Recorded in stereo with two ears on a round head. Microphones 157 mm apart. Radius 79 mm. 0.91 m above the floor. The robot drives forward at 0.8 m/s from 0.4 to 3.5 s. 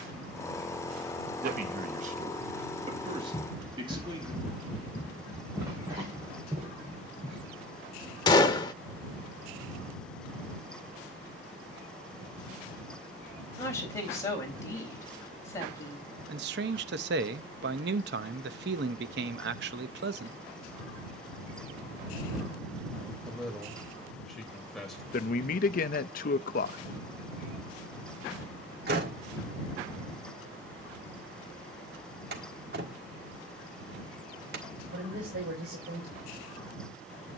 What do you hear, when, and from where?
1.4 s a man speaking: 50° right (ahead or behind), 1.2 m; by 4.3 s 25° right (ahead or behind), 2 m
3.3 s running footsteps: 5° right (ahead or behind), 5.5 m; by 7.4 s 35° right (ahead or behind), 4 m
8.3 s a gunshot: 25° left (ahead or behind), 1.1 m
13.6 s a woman speaking: 15° left (ahead or behind), 4 m
16.3 s a man speaking: 65° right (ahead or behind), 0.7 m
23.2 s a man speaking: centre (ahead or behind), 3 m
25.1 s a man speaking: 50° left (ahead or behind), 0.5 m
28.9 s a door slam: 60° right (ahead or behind), 1.5 m
34.9 s a man speaking: 75° right (ahead or behind), 4 m